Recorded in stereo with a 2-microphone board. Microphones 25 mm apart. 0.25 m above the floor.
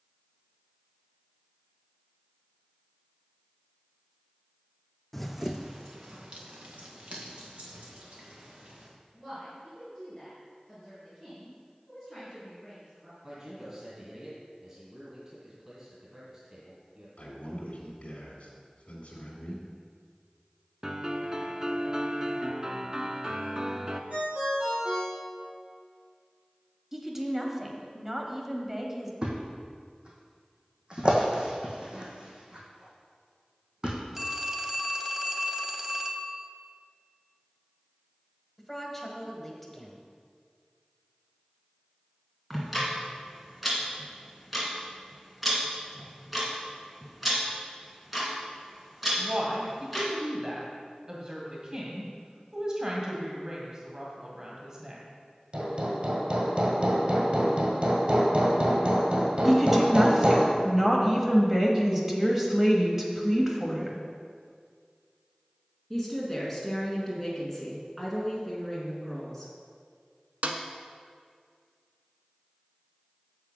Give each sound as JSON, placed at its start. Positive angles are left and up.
{"t": 5.1, "sound": "running footsteps", "side_deg": 10, "distance_m": 0.5}
{"t": 9.1, "sound": "a woman speaking", "side_deg": -20, "distance_m": 2.5}
{"t": 13.2, "sound": "a man speaking", "side_deg": -25, "distance_m": 2.0}
{"t": 17.2, "sound": "a man speaking", "side_deg": 50, "distance_m": 1.8}
{"t": 20.8, "sound": "a piano", "side_deg": -30, "distance_m": 0.5}
{"t": 24.1, "sound": "a ringtone", "side_deg": -35, "distance_m": 3.0}
{"t": 26.9, "sound": "a woman speaking", "side_deg": -15, "distance_m": 0.9}
{"t": 29.2, "sound": "a thud", "side_deg": -35, "distance_m": 1.8}
{"t": 34.1, "sound": "a phone ringing", "side_deg": -15, "distance_m": 0.6}
{"t": 38.6, "sound": "a woman speaking", "side_deg": 5, "distance_m": 1.2}
{"t": 42.5, "sound": "ticking", "side_deg": -5, "distance_m": 2.0}
{"t": 49.2, "sound": "a woman speaking", "side_deg": -30, "distance_m": 1.8}
{"t": 55.5, "sound": "hammering", "side_deg": -50, "distance_m": 1.7}
{"t": 59.5, "sound": "a woman speaking", "side_deg": -15, "distance_m": 1.3}
{"t": 65.9, "sound": "a woman speaking", "side_deg": 5, "distance_m": 2.5}
{"t": 70.4, "sound": "a snare drum", "side_deg": -70, "distance_m": 0.7}